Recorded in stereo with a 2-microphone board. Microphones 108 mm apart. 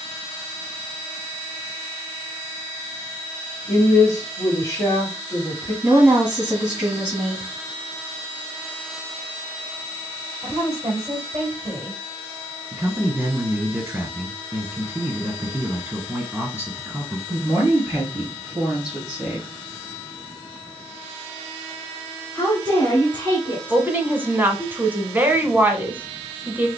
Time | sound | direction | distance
3.7 | a woman speaking | 20° left (ahead or behind) | 3.5 m
5.8 | a woman speaking | 15° right (ahead or behind) | 1.7 m
10.4 | a woman speaking | 20° left (ahead or behind) | 3.5 m
12.7 | a man speaking | 15° right (ahead or behind) | 1.6 m
17.3 | a woman speaking | 10° right (ahead or behind) | 2 m
22.3 | a woman speaking | 25° left (ahead or behind) | 2.5 m
23.7 | a woman speaking | 15° right (ahead or behind) | 1.1 m